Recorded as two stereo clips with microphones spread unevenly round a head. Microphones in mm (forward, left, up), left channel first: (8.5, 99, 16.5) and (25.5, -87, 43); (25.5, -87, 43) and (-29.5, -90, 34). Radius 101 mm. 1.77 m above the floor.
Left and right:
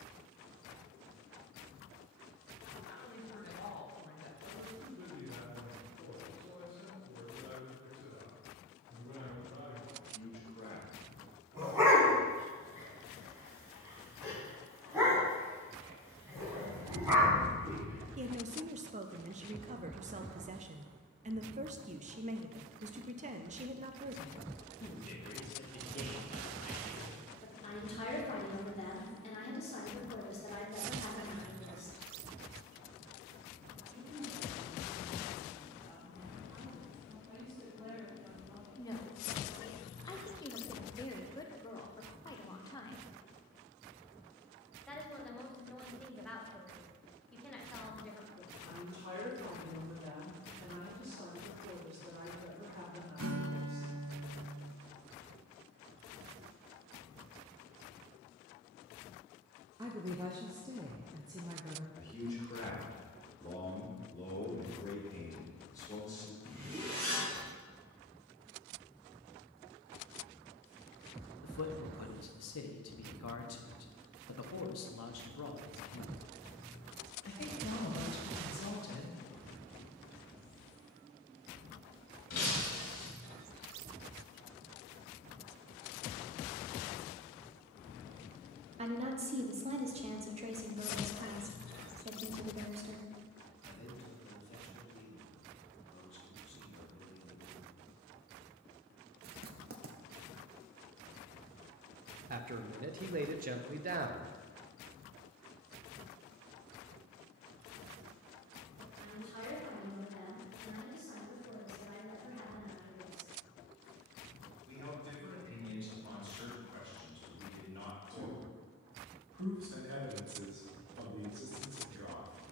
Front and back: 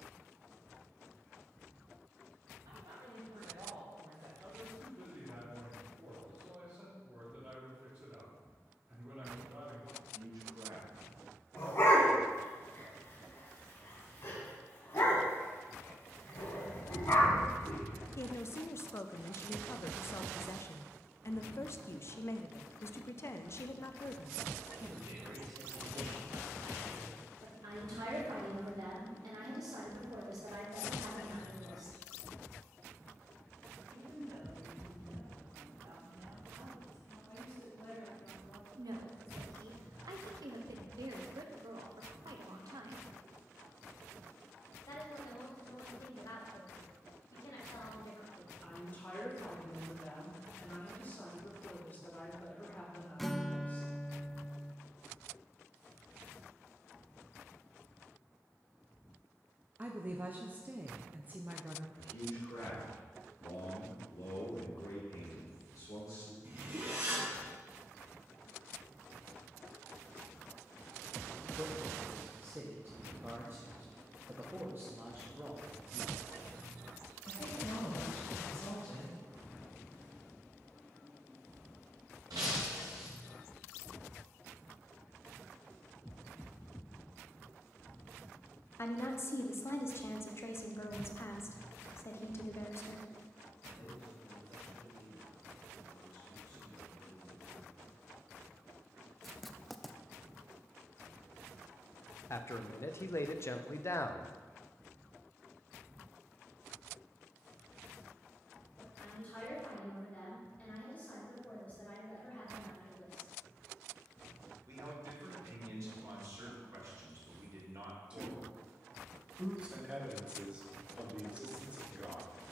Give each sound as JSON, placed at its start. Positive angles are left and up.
{"t": 2.6, "sound": "a woman speaking", "azimuth_deg": 135, "distance_m": 1.9}
{"t": 4.4, "sound": "a man speaking", "azimuth_deg": -115, "distance_m": 3.5}
{"t": 10.0, "sound": "a man speaking", "azimuth_deg": 155, "distance_m": 1.7}
{"t": 11.6, "sound": "a dog barking", "azimuth_deg": -15, "distance_m": 3.5}
{"t": 18.2, "sound": "a woman speaking", "azimuth_deg": -35, "distance_m": 0.6}
{"t": 24.8, "sound": "a man speaking", "azimuth_deg": 150, "distance_m": 1.6}
{"t": 27.4, "sound": "a woman speaking", "azimuth_deg": 155, "distance_m": 2.0}
{"t": 33.9, "sound": "a woman speaking", "azimuth_deg": -160, "distance_m": 3.5}
{"t": 37.3, "sound": "a woman speaking", "azimuth_deg": -15, "distance_m": 2.0}
{"t": 38.8, "sound": "a woman speaking", "azimuth_deg": 170, "distance_m": 1.0}
{"t": 44.9, "sound": "a woman speaking", "azimuth_deg": 5, "distance_m": 1.7}
{"t": 48.4, "sound": "a woman speaking", "azimuth_deg": -50, "distance_m": 4.0}
{"t": 53.2, "sound": "a guitar", "azimuth_deg": -80, "distance_m": 0.7}
{"t": 59.8, "sound": "a woman speaking", "azimuth_deg": -125, "distance_m": 0.6}
{"t": 62.0, "sound": "a man speaking", "azimuth_deg": 20, "distance_m": 4.0}
{"t": 66.4, "sound": "a zipper", "azimuth_deg": -130, "distance_m": 4.0}
{"t": 71.4, "sound": "a man speaking", "azimuth_deg": 100, "distance_m": 1.2}
{"t": 77.2, "sound": "a woman speaking", "azimuth_deg": 55, "distance_m": 1.9}
{"t": 82.3, "sound": "breaking glass", "azimuth_deg": 145, "distance_m": 2.5}
{"t": 88.8, "sound": "a woman speaking", "azimuth_deg": -30, "distance_m": 1.1}
{"t": 93.6, "sound": "a man speaking", "azimuth_deg": 40, "distance_m": 1.9}
{"t": 99.2, "sound": "writing", "azimuth_deg": -75, "distance_m": 0.5}
{"t": 102.3, "sound": "a man speaking", "azimuth_deg": -40, "distance_m": 0.8}
{"t": 108.8, "sound": "a woman speaking", "azimuth_deg": -55, "distance_m": 4.5}
{"t": 114.7, "sound": "a man speaking", "azimuth_deg": -150, "distance_m": 3.5}
{"t": 118.1, "sound": "a man speaking", "azimuth_deg": -105, "distance_m": 2.5}